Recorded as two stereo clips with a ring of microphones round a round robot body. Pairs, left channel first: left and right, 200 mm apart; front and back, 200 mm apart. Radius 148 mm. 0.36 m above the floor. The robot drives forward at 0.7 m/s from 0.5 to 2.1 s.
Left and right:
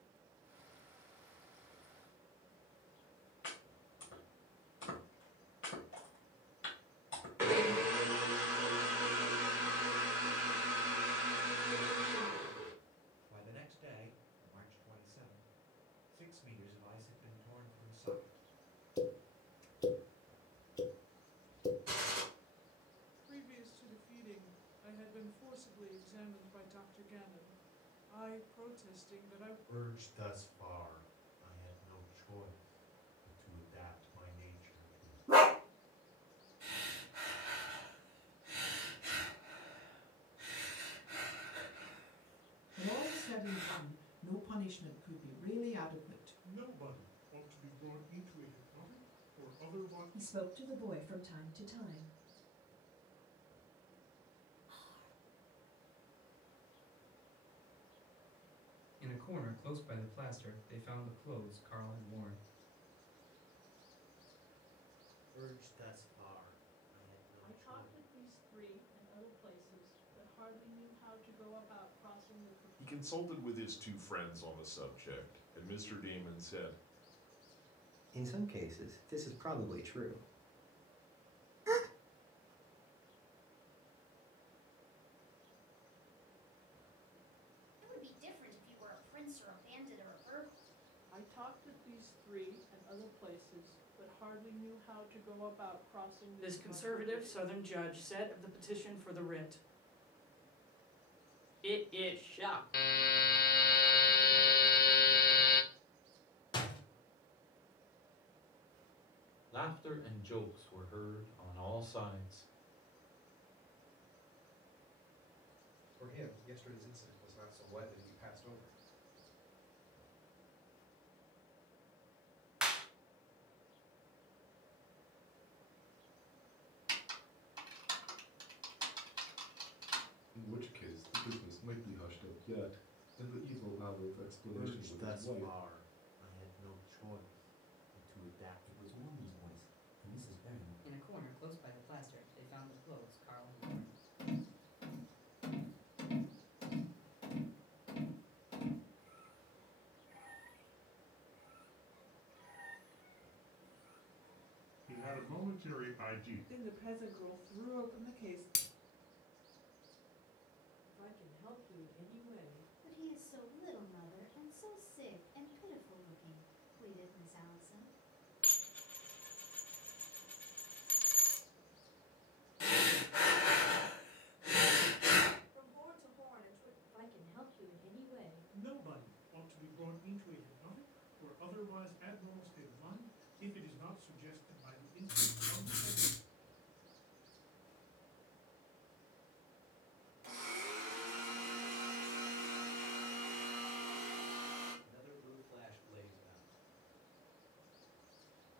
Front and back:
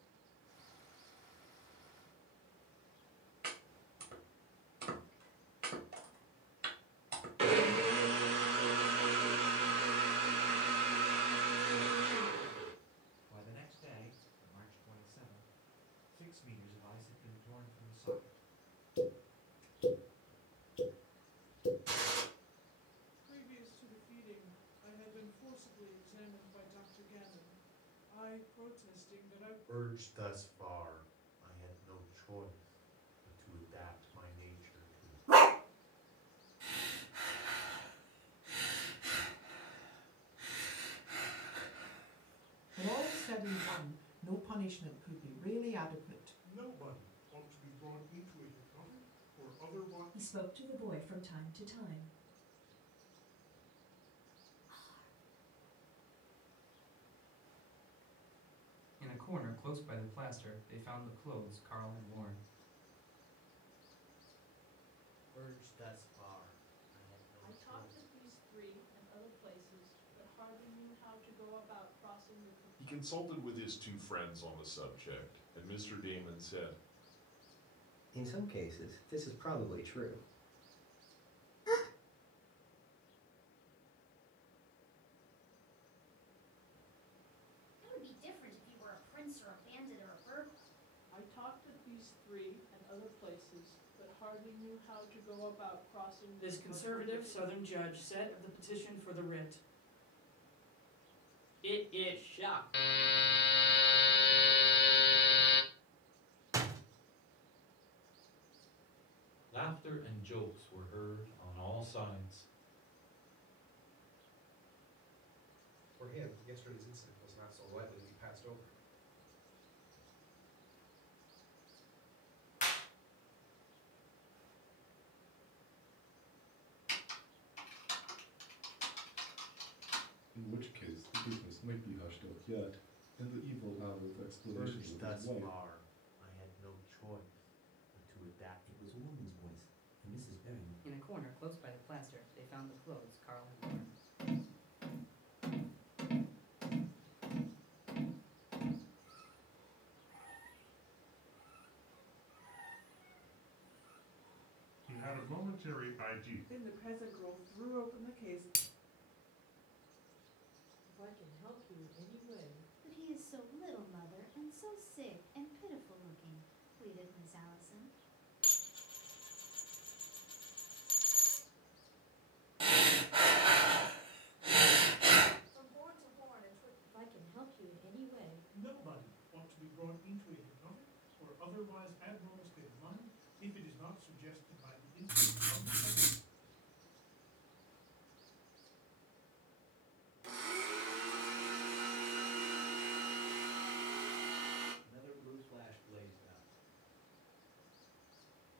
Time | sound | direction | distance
3.4 | chopping | 140° left | 1.4 m
7.4 | a blender | 160° right | 1.1 m
13.3 | a man speaking | 55° right | 1.3 m
18.1 | a pop | 15° left | 0.9 m
21.9 | a gunshot | 160° right | 2 m
23.3 | a woman speaking | straight ahead | 1.0 m
29.7 | a man speaking | 120° left | 1.8 m
35.3 | a dog barking | 170° right | 1.4 m
36.6 | breathing | 155° right | 1.9 m
42.8 | a woman speaking | 105° left | 2.5 m
46.4 | a man speaking | 105° right | 1.7 m
50.1 | a woman speaking | 165° right | 2.5 m
54.7 | whispering | 60° right | 1.2 m
59.0 | a man speaking | 100° left | 2.5 m
65.3 | a man speaking | 75° right | 1.2 m
67.4 | a woman speaking | straight behind | 1.2 m
72.8 | a man speaking | 30° left | 0.9 m
78.1 | a man speaking | 35° right | 1.0 m
81.7 | a gasp | 35° right | 0.5 m
87.8 | a woman speaking | 50° right | 1.3 m
91.1 | a woman speaking | 25° right | 1.1 m
96.4 | a woman speaking | 5° left | 1.2 m
102.7 | a buzzer | 40° left | 0.5 m
106.5 | a door slam | 125° left | 0.6 m
109.5 | a man speaking | 25° left | 1.5 m
116.0 | a man speaking | 175° right | 1.9 m
122.6 | a clap | 5° right | 0.9 m
126.9 | typing on a keyboard | 30° right | 1.4 m
130.3 | a man speaking | 15° left | 1.6 m
134.5 | a man speaking | 75° right | 0.8 m
138.7 | a man speaking | 25° left | 1.6 m
140.8 | a man speaking | 70° left | 1.0 m
143.6 | a rattle | 80° left | 1.5 m
149.0 | a squeak | 150° right | 1.9 m
154.9 | a man speaking | 165° right | 2 m
156.5 | a woman speaking | 80° right | 1.5 m
158.6 | breaking glass | 50° left | 0.7 m
160.9 | a woman speaking | 160° right | 1.5 m
162.8 | a woman speaking | 100° left | 1.0 m
168.4 | dishes clattering | 20° left | 0.5 m
172.6 | breathing | 115° left | 0.7 m
175.5 | a woman speaking | 150° right | 1.8 m
176.8 | a woman speaking | 165° right | 0.9 m
178.5 | a man speaking | 105° right | 1.4 m
185.1 | writing | 100° left | 0.9 m
190.2 | a blender | 145° right | 0.9 m
194.8 | a man speaking | 130° right | 1.5 m